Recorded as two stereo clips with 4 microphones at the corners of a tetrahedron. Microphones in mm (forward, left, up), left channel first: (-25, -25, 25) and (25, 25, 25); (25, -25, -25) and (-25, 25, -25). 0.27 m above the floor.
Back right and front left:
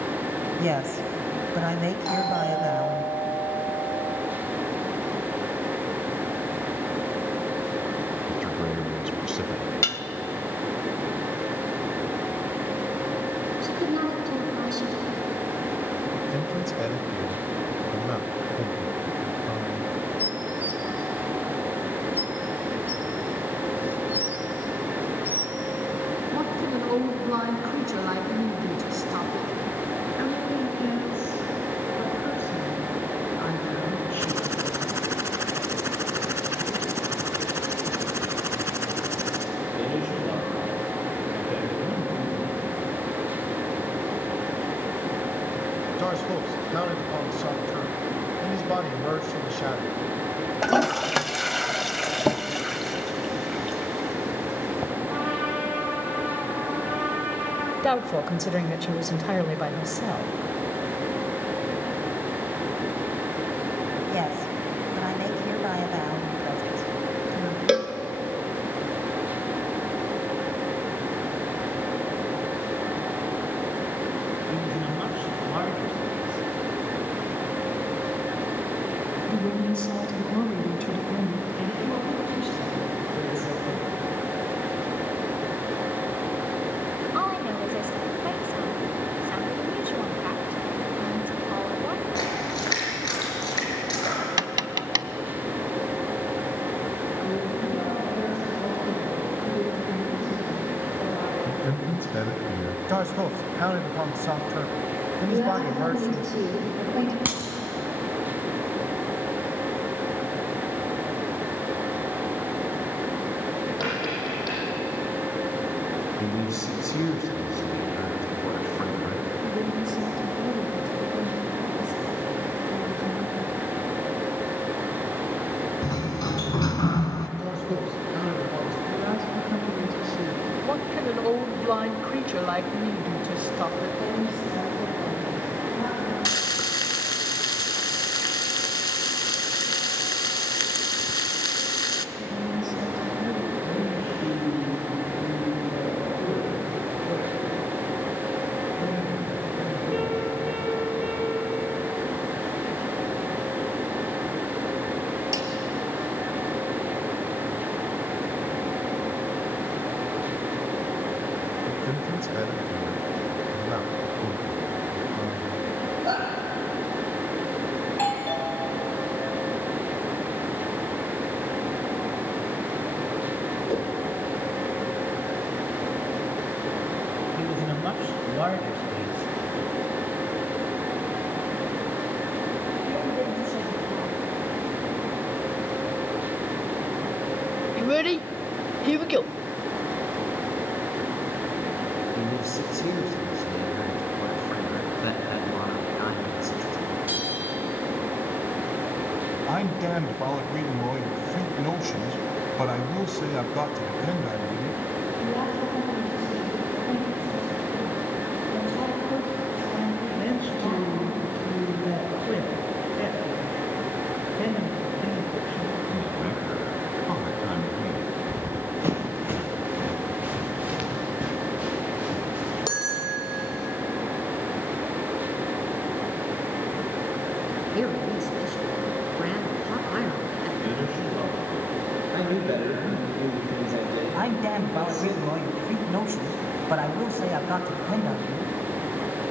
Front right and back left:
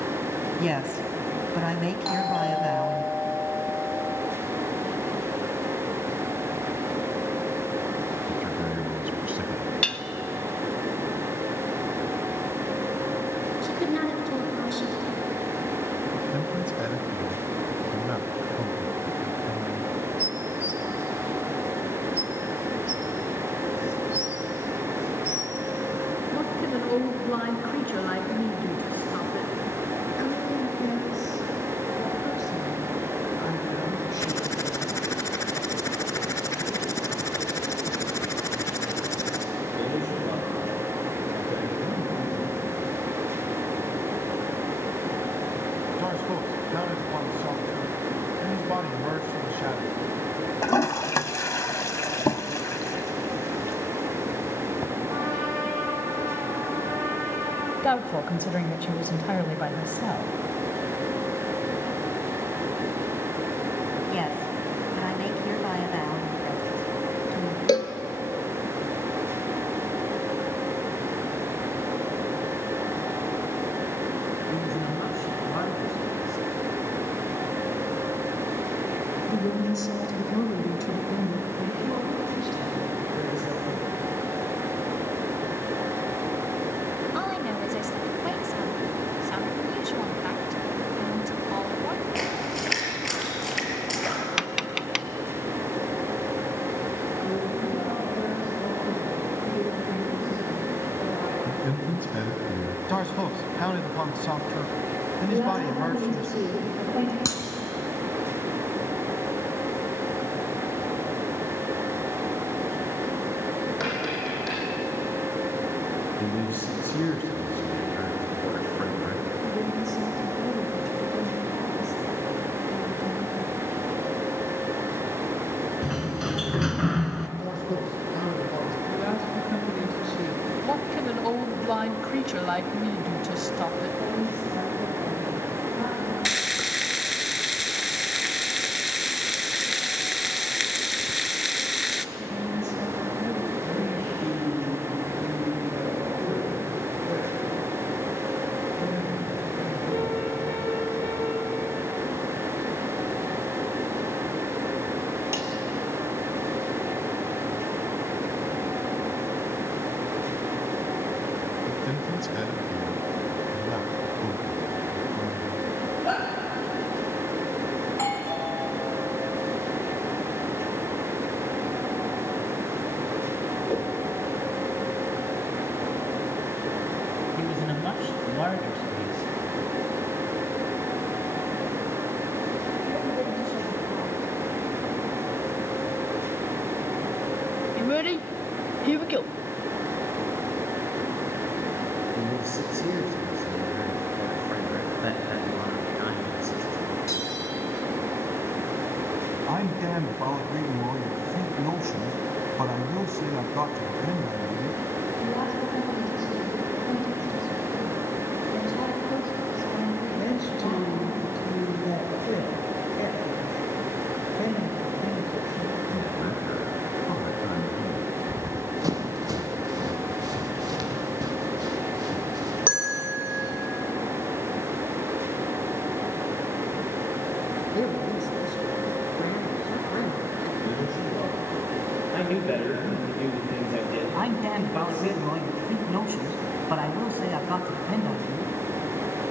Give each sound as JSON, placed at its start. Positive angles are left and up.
{"t": 0.6, "sound": "a woman speaking", "azimuth_deg": 65, "distance_m": 1.3}
{"t": 2.0, "sound": "a doorbell", "azimuth_deg": -145, "distance_m": 10.0}
{"t": 8.3, "sound": "a man speaking", "azimuth_deg": 105, "distance_m": 1.0}
{"t": 9.8, "sound": "dishes clattering", "azimuth_deg": -110, "distance_m": 0.8}
{"t": 13.6, "sound": "a woman speaking", "azimuth_deg": 40, "distance_m": 3.5}
{"t": 16.1, "sound": "a man speaking", "azimuth_deg": 140, "distance_m": 1.2}
{"t": 20.2, "sound": "dishes clattering", "azimuth_deg": -10, "distance_m": 1.3}
{"t": 26.3, "sound": "a woman speaking", "azimuth_deg": 15, "distance_m": 3.0}
{"t": 30.2, "sound": "a woman speaking", "azimuth_deg": -80, "distance_m": 3.5}
{"t": 34.2, "sound": "typing on a keyboard", "azimuth_deg": -5, "distance_m": 1.3}
{"t": 39.8, "sound": "a man speaking", "azimuth_deg": 120, "distance_m": 7.0}
{"t": 46.0, "sound": "a man speaking", "azimuth_deg": 145, "distance_m": 1.6}
{"t": 50.6, "sound": "a toilet flushing", "azimuth_deg": -40, "distance_m": 0.7}
{"t": 55.1, "sound": "a trumpet", "azimuth_deg": 125, "distance_m": 7.5}
{"t": 57.8, "sound": "a woman speaking", "azimuth_deg": -55, "distance_m": 0.9}
{"t": 64.1, "sound": "a woman speaking", "azimuth_deg": 15, "distance_m": 2.0}
{"t": 67.7, "sound": "a cowbell", "azimuth_deg": -35, "distance_m": 1.5}
{"t": 74.5, "sound": "a man speaking", "azimuth_deg": -25, "distance_m": 2.5}
{"t": 79.3, "sound": "a woman speaking", "azimuth_deg": -65, "distance_m": 2.0}
{"t": 81.6, "sound": "a man speaking", "azimuth_deg": 145, "distance_m": 8.5}
{"t": 87.1, "sound": "a woman speaking", "azimuth_deg": 60, "distance_m": 1.0}
{"t": 92.2, "sound": "a splash", "azimuth_deg": -130, "distance_m": 5.0}
{"t": 94.4, "sound": "tapping", "azimuth_deg": 55, "distance_m": 0.6}
{"t": 97.2, "sound": "a woman speaking", "azimuth_deg": -95, "distance_m": 9.0}
{"t": 101.5, "sound": "a man speaking", "azimuth_deg": -95, "distance_m": 1.5}
{"t": 102.9, "sound": "a man speaking", "azimuth_deg": 15, "distance_m": 1.2}
{"t": 105.3, "sound": "a woman speaking", "azimuth_deg": 85, "distance_m": 6.0}
{"t": 107.2, "sound": "a clap", "azimuth_deg": -20, "distance_m": 2.5}
{"t": 113.8, "sound": "tapping", "azimuth_deg": -130, "distance_m": 9.5}
{"t": 116.2, "sound": "a man speaking", "azimuth_deg": -100, "distance_m": 3.5}
{"t": 119.4, "sound": "a woman speaking", "azimuth_deg": 40, "distance_m": 5.5}
{"t": 125.8, "sound": "a sliding door", "azimuth_deg": -145, "distance_m": 1.3}
{"t": 127.4, "sound": "a man speaking", "azimuth_deg": -40, "distance_m": 4.5}
{"t": 128.9, "sound": "a woman speaking", "azimuth_deg": 35, "distance_m": 4.0}
{"t": 130.6, "sound": "a woman speaking", "azimuth_deg": 60, "distance_m": 1.1}
{"t": 134.0, "sound": "a woman speaking", "azimuth_deg": -165, "distance_m": 9.0}
{"t": 136.2, "sound": "frying", "azimuth_deg": -140, "distance_m": 0.8}
{"t": 142.2, "sound": "a woman speaking", "azimuth_deg": 55, "distance_m": 5.5}
{"t": 143.6, "sound": "a man speaking", "azimuth_deg": -160, "distance_m": 8.0}
{"t": 149.9, "sound": "a piano", "azimuth_deg": 115, "distance_m": 7.0}
{"t": 155.3, "sound": "a snare drum", "azimuth_deg": 85, "distance_m": 2.5}
{"t": 161.7, "sound": "a man speaking", "azimuth_deg": 45, "distance_m": 1.1}
{"t": 166.0, "sound": "a shout", "azimuth_deg": 20, "distance_m": 5.0}
{"t": 167.9, "sound": "a doorbell", "azimuth_deg": -85, "distance_m": 3.0}
{"t": 173.7, "sound": "a whoosh", "azimuth_deg": -115, "distance_m": 3.0}
{"t": 177.4, "sound": "a man speaking", "azimuth_deg": 15, "distance_m": 1.4}
{"t": 182.9, "sound": "a woman speaking", "azimuth_deg": 105, "distance_m": 6.0}
{"t": 187.8, "sound": "a child speaking", "azimuth_deg": -60, "distance_m": 0.5}
{"t": 192.2, "sound": "a man speaking", "azimuth_deg": 180, "distance_m": 2.5}
{"t": 197.1, "sound": "a bell", "azimuth_deg": -15, "distance_m": 3.0}
{"t": 199.5, "sound": "a man speaking", "azimuth_deg": 135, "distance_m": 1.3}
{"t": 205.2, "sound": "a woman speaking", "azimuth_deg": -80, "distance_m": 9.5}
{"t": 210.2, "sound": "a man speaking", "azimuth_deg": -70, "distance_m": 4.5}
{"t": 215.9, "sound": "a man speaking", "azimuth_deg": -50, "distance_m": 2.0}
{"t": 218.3, "sound": "running footsteps", "azimuth_deg": 90, "distance_m": 1.2}
{"t": 222.7, "sound": "a bell", "azimuth_deg": -155, "distance_m": 3.0}
{"t": 227.5, "sound": "a woman speaking", "azimuth_deg": -40, "distance_m": 3.0}
{"t": 230.6, "sound": "a man speaking", "azimuth_deg": -30, "distance_m": 4.0}
{"t": 232.1, "sound": "a man speaking", "azimuth_deg": 25, "distance_m": 4.5}
{"t": 234.1, "sound": "a man speaking", "azimuth_deg": 85, "distance_m": 2.0}